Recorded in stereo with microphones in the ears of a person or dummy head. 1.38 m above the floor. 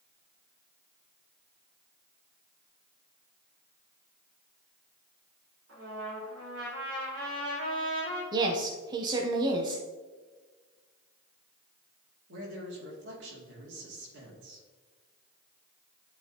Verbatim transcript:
Yes, he certainly is. Where there is reflection, there is suspense.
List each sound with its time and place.
5.7 s a trumpet: 80° right, 3.5 m
8.3 s a woman speaking: 25° right (ahead or behind), 0.7 m
12.3 s a man speaking: 70° right (ahead or behind), 2.5 m